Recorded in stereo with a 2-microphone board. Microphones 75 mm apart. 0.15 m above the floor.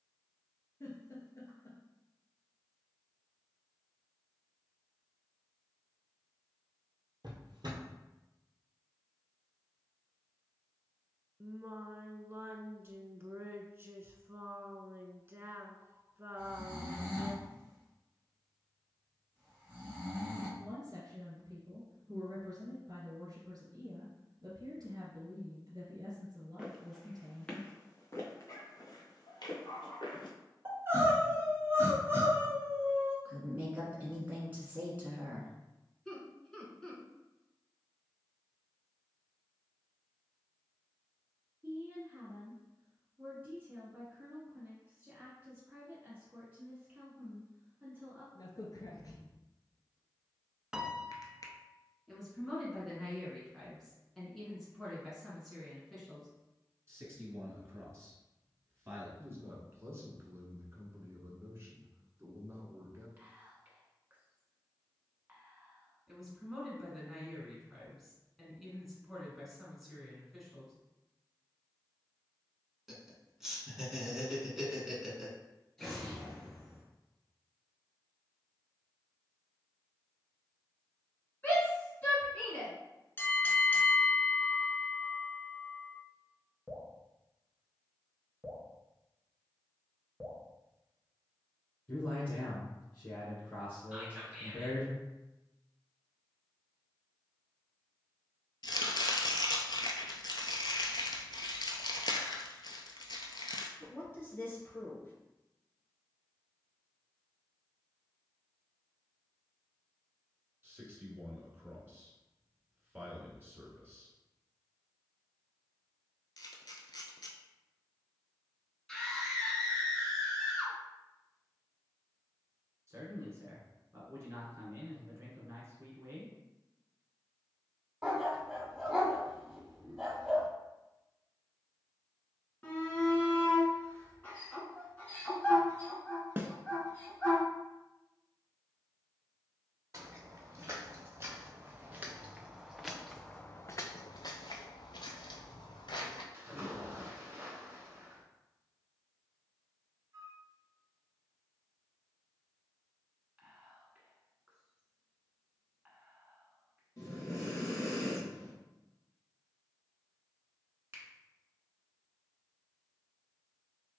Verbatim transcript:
My London Bridge is falling down, falling down. One section of the people, who were represented by the worshippers of Ea, appeared to have believed that the essence of life was contained in Couldn't make up anything to say to her. He and Haddon were detailed by Colonel Quinnox to act as private escort to Miss Calhoun until up- Knuckle cracking. It was promoted by the Nairi tribes, and even supported by some Assyrian officials. sixty-one across. Filing. It is not pleasant to live in the company of a notion that will not work out. Alex. It was promoted by the Nairi tribes, and even supported by some Assyrian officials. Mister Penis! Do lie down, she added crossly, and buried her. But what does this prove? sixty-one across. Filing service. Certainly, sir. But would you not come in and have a drink of nice sweet whey?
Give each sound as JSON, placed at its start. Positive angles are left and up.
{"t": 0.8, "sound": "a giggle", "side_deg": 35, "distance_m": 1.5}
{"t": 7.2, "sound": "a drawer", "side_deg": -65, "distance_m": 1.1}
{"t": 11.4, "sound": "singing", "side_deg": -30, "distance_m": 0.5}
{"t": 16.4, "sound": "snoring", "side_deg": -20, "distance_m": 1.6}
{"t": 20.6, "sound": "a woman speaking", "side_deg": -50, "distance_m": 1.6}
{"t": 26.6, "sound": "footsteps", "side_deg": -10, "distance_m": 1.6}
{"t": 30.6, "sound": "crying", "side_deg": -30, "distance_m": 1.1}
{"t": 33.2, "sound": "a woman speaking", "side_deg": -25, "distance_m": 1.2}
{"t": 36.0, "sound": "laughter", "side_deg": 10, "distance_m": 1.3}
{"t": 41.6, "sound": "a woman speaking", "side_deg": -20, "distance_m": 1.5}
{"t": 48.4, "sound": "a crack", "side_deg": 60, "distance_m": 0.8}
{"t": 50.7, "sound": "a piano", "side_deg": -10, "distance_m": 0.6}
{"t": 52.1, "sound": "a woman speaking", "side_deg": 5, "distance_m": 1.8}
{"t": 56.9, "sound": "a man speaking", "side_deg": -35, "distance_m": 1.5}
{"t": 59.2, "sound": "a man speaking", "side_deg": -35, "distance_m": 1.4}
{"t": 63.2, "sound": "whispering", "side_deg": -25, "distance_m": 1.1}
{"t": 66.1, "sound": "a woman speaking", "side_deg": 0, "distance_m": 1.7}
{"t": 72.9, "sound": "laughter", "side_deg": -5, "distance_m": 1.5}
{"t": 75.8, "sound": "an explosion", "side_deg": 5, "distance_m": 1.4}
{"t": 81.4, "sound": "a shout", "side_deg": 25, "distance_m": 1.9}
{"t": 83.2, "sound": "a bell", "side_deg": 30, "distance_m": 0.5}
{"t": 86.7, "sound": "dripping", "side_deg": -5, "distance_m": 2.0}
{"t": 91.9, "sound": "a man speaking", "side_deg": 20, "distance_m": 1.8}
{"t": 93.9, "sound": "whispering", "side_deg": -20, "distance_m": 1.8}
{"t": 98.6, "sound": "chopping", "side_deg": 75, "distance_m": 0.6}
{"t": 103.8, "sound": "a woman speaking", "side_deg": 30, "distance_m": 1.9}
{"t": 110.6, "sound": "a man speaking", "side_deg": -25, "distance_m": 1.2}
{"t": 116.4, "sound": "a camera shutter", "side_deg": 60, "distance_m": 0.8}
{"t": 118.9, "sound": "a scream", "side_deg": 10, "distance_m": 1.4}
{"t": 122.9, "sound": "a man speaking", "side_deg": -40, "distance_m": 1.6}
{"t": 128.0, "sound": "a dog barking", "side_deg": -5, "distance_m": 1.2}
{"t": 132.6, "sound": "a shout", "side_deg": 20, "distance_m": 1.6}
{"t": 136.4, "sound": "a snare drum", "side_deg": -30, "distance_m": 0.5}
{"t": 139.9, "sound": "footsteps", "side_deg": -40, "distance_m": 1.9}
{"t": 146.3, "sound": "a splash", "side_deg": -30, "distance_m": 1.2}
{"t": 150.1, "sound": "a flute", "side_deg": -50, "distance_m": 1.1}
{"t": 153.4, "sound": "whispering", "side_deg": -15, "distance_m": 1.1}
{"t": 157.0, "sound": "breathing", "side_deg": 40, "distance_m": 1.9}
{"t": 160.9, "sound": "a finger snap", "side_deg": -30, "distance_m": 1.2}